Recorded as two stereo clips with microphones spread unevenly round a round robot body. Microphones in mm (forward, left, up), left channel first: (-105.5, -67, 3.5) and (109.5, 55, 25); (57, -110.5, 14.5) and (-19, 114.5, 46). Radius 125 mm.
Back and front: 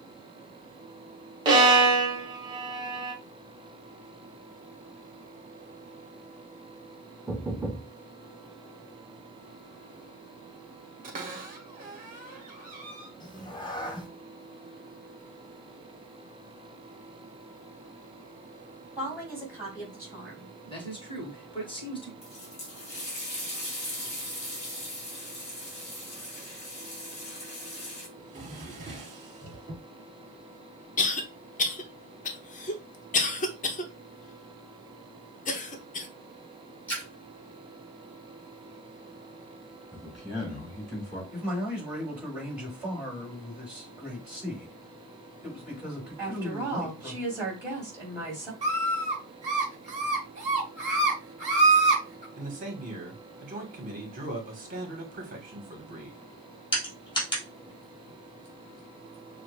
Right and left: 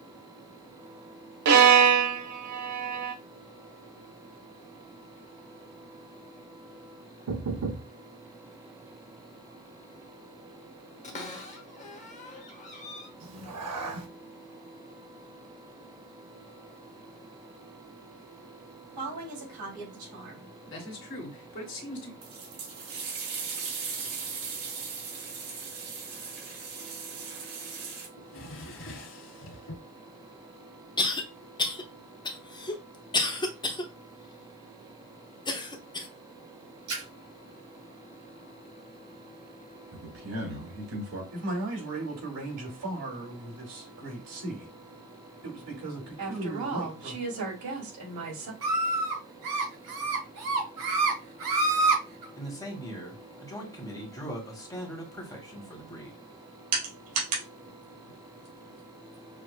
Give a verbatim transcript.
Following is a copy of the charm. That is true, but it seems to... If my eyes were able to range afar over this great sea, it was because of peculiar... After all, she is our guest and my son... In the same year, a joint committee drew up a standard of perfection for the breed.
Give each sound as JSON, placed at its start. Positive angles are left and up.
{"t": 1.4, "sound": "a violin", "azimuth_deg": 105, "distance_m": 1.3}
{"t": 7.3, "sound": "knocking", "azimuth_deg": 120, "distance_m": 0.6}
{"t": 11.0, "sound": "a cupboard door", "azimuth_deg": -25, "distance_m": 1.3}
{"t": 13.2, "sound": "a cat meowing", "azimuth_deg": 135, "distance_m": 0.8}
{"t": 19.0, "sound": "a woman speaking", "azimuth_deg": 115, "distance_m": 3.5}
{"t": 20.6, "sound": "a man speaking", "azimuth_deg": -85, "distance_m": 2.0}
{"t": 22.2, "sound": "a running tap", "azimuth_deg": 145, "distance_m": 2.0}
{"t": 28.2, "sound": "a drawer", "azimuth_deg": -35, "distance_m": 1.6}
{"t": 31.0, "sound": "a cough", "azimuth_deg": -120, "distance_m": 0.8}
{"t": 36.9, "sound": "a splash", "azimuth_deg": 125, "distance_m": 3.0}
{"t": 39.9, "sound": "a man speaking", "azimuth_deg": 120, "distance_m": 3.5}
{"t": 41.3, "sound": "a man speaking", "azimuth_deg": 115, "distance_m": 3.0}
{"t": 46.2, "sound": "a woman speaking", "azimuth_deg": 110, "distance_m": 3.0}
{"t": 48.6, "sound": "a scream", "azimuth_deg": 95, "distance_m": 1.9}
{"t": 52.4, "sound": "a man speaking", "azimuth_deg": -15, "distance_m": 1.6}
{"t": 56.7, "sound": "crushing", "azimuth_deg": 135, "distance_m": 2.5}